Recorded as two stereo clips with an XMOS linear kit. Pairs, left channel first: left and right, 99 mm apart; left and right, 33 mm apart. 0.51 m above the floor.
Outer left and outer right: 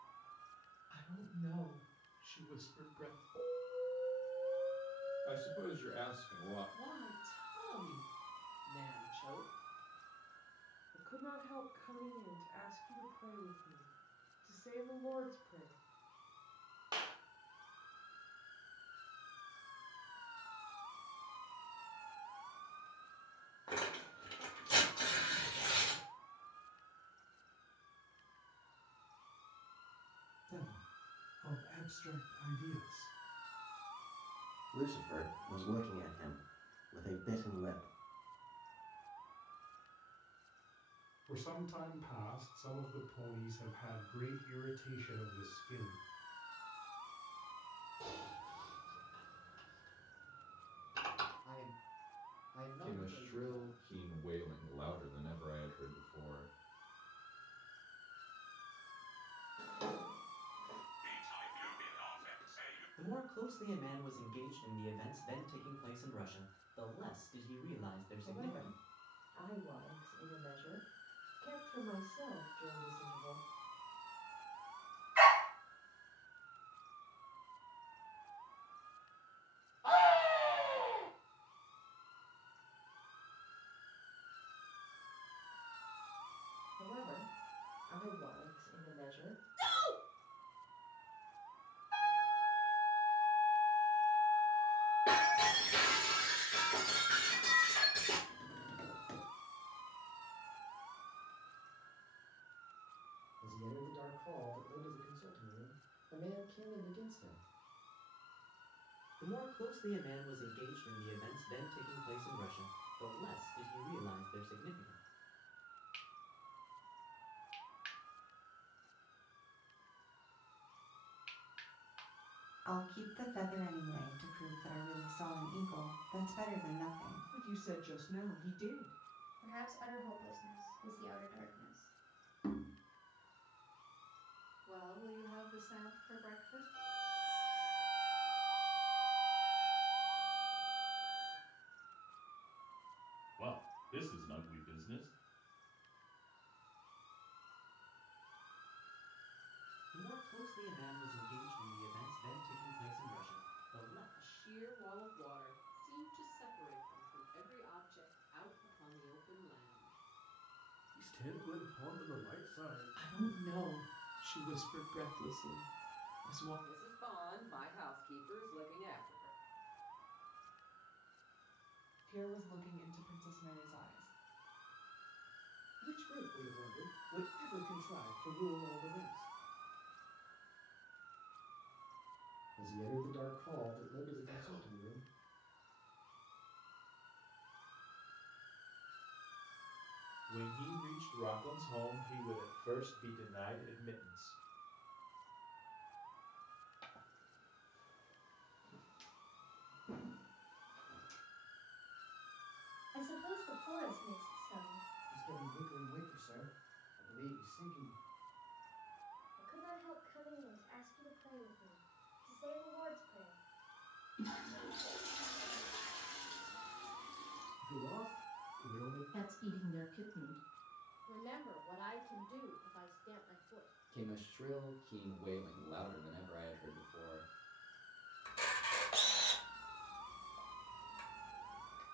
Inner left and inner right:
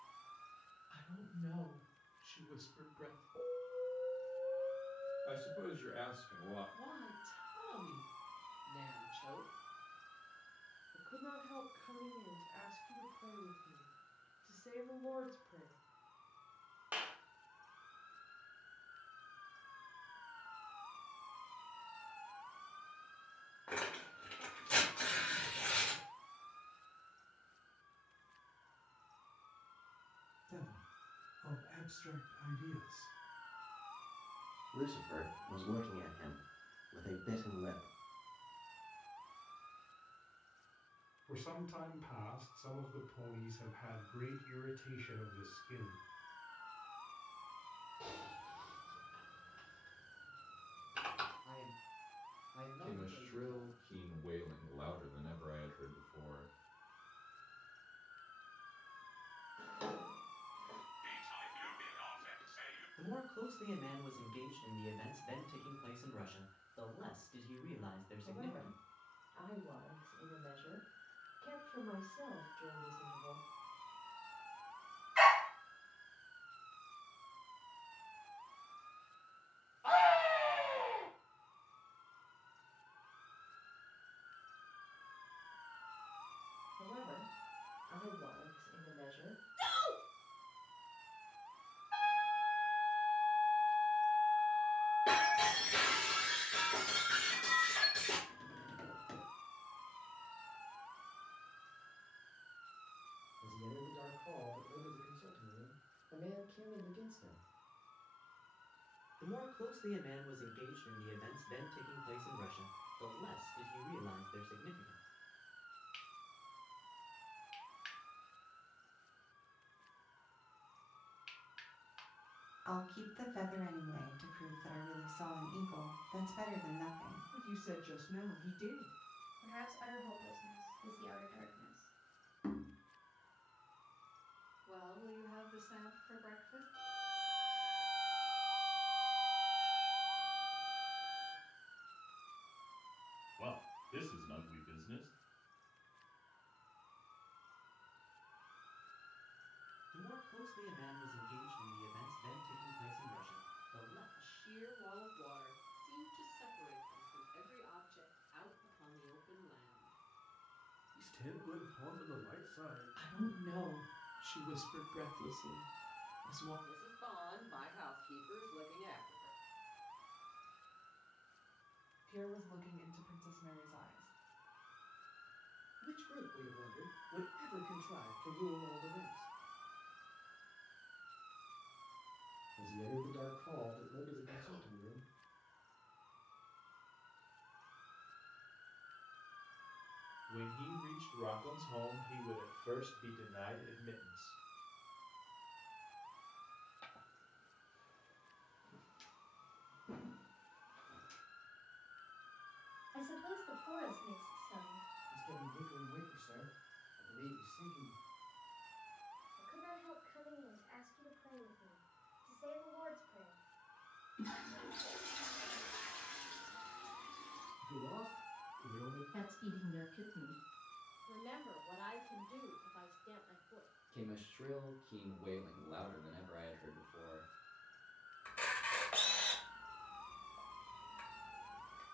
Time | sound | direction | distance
0.9 | a woman speaking | 30° left (ahead or behind) | 2 m
3.4 | an alarm | 10° left (ahead or behind) | 2.5 m
5.2 | a man speaking | 35° left (ahead or behind) | 1.4 m
6.7 | a woman speaking | 30° right (ahead or behind) | 1.4 m
10.9 | a woman speaking | 25° left (ahead or behind) | 0.8 m
16.9 | a clap | 45° right (ahead or behind) | 0.7 m
23.7 | tearing paper | 45° left (ahead or behind) | 1.2 m
30.5 | a man speaking | 30° left (ahead or behind) | 2.5 m
34.7 | a man speaking | 30° right (ahead or behind) | 0.7 m
41.3 | a man speaking | 50° left (ahead or behind) | 1.4 m
48.0 | typing on a keyboard | 40° right (ahead or behind) | 2 m
51.5 | a man speaking | 20° left (ahead or behind) | 0.7 m
52.8 | a man speaking | 30° right (ahead or behind) | 1.8 m
59.6 | a drawer | 70° right (ahead or behind) | 1.0 m
61.0 | whispering | 25° left (ahead or behind) | 0.7 m
63.0 | a man speaking | 40° left (ahead or behind) | 1.2 m
68.2 | a woman speaking | 35° left (ahead or behind) | 1.7 m
75.2 | a dog barking | 20° right (ahead or behind) | 1.8 m
79.8 | a scream | 45° left (ahead or behind) | 1.4 m
86.8 | a woman speaking | 25° right (ahead or behind) | 1.3 m
89.6 | a shout | 35° left (ahead or behind) | 1.6 m
91.9 | a trumpet | 30° left (ahead or behind) | 1.9 m
95.1 | breaking glass | 20° left (ahead or behind) | 1.6 m
98.3 | tapping | centre (ahead or behind) | 1.1 m
103.4 | a man speaking | 55° right (ahead or behind) | 1.6 m
109.2 | a man speaking | 55° left (ahead or behind) | 1.3 m
115.9 | cutlery clinking | 10° right (ahead or behind) | 0.7 m
122.7 | a woman speaking | 15° left (ahead or behind) | 1.0 m
127.3 | a woman speaking | centre (ahead or behind) | 1.6 m
129.4 | a woman speaking | 35° right (ahead or behind) | 2.5 m
132.4 | knocking | 50° left (ahead or behind) | 0.8 m
134.7 | a woman speaking | 25° right (ahead or behind) | 1.1 m
136.7 | a violin | 10° right (ahead or behind) | 0.6 m
143.4 | a man speaking | 10° left (ahead or behind) | 1.5 m
149.9 | a man speaking | 15° left (ahead or behind) | 1.0 m
154.1 | a woman speaking | 30° left (ahead or behind) | 1.5 m
160.9 | a man speaking | 15° left (ahead or behind) | 0.8 m
163.0 | a woman speaking | 5° right (ahead or behind) | 0.7 m
166.7 | a woman speaking | 20° left (ahead or behind) | 0.7 m
172.1 | a woman speaking | 60° left (ahead or behind) | 1.4 m
175.8 | a man speaking | 55° right (ahead or behind) | 1.5 m
182.6 | a man speaking | 40° left (ahead or behind) | 0.8 m
184.3 | whispering | 30° right (ahead or behind) | 1.6 m
190.3 | a man speaking | 25° left (ahead or behind) | 1.0 m
196.8 | footsteps | 55° left (ahead or behind) | 1.1 m
202.9 | a woman speaking | 25° right (ahead or behind) | 2 m
205.1 | a man speaking | 25° left (ahead or behind) | 1.7 m
209.4 | a woman speaking | 45° right (ahead or behind) | 1.5 m
214.2 | a toilet flushing | 75° left (ahead or behind) | 1.1 m
217.6 | a man speaking | 35° left (ahead or behind) | 2 m
219.1 | a woman speaking | 50° left (ahead or behind) | 1.7 m
221.1 | a woman speaking | 50° left (ahead or behind) | 1.4 m
223.9 | a man speaking | 40° right (ahead or behind) | 0.9 m
228.2 | a camera shutter | 60° left (ahead or behind) | 0.9 m